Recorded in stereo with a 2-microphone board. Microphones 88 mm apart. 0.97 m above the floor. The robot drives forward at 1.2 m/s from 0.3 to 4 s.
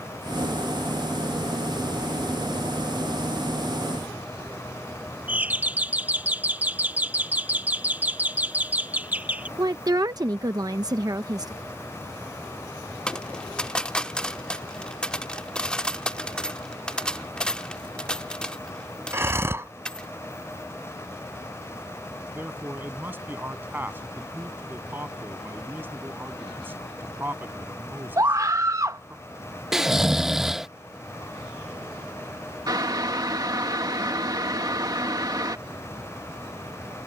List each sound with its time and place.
5.3 s a doorbell: 20° right (ahead or behind)
9.6 s a woman speaking: 45° right (ahead or behind)
13.1 s a dropped coin: 10° left (ahead or behind)
19.1 s breathing: 30° right (ahead or behind)
22.4 s a man speaking: 20° right (ahead or behind)
28.2 s a scream: 40° right (ahead or behind)
29.7 s snoring: 5° right (ahead or behind)
32.7 s boiling: 45° right (ahead or behind)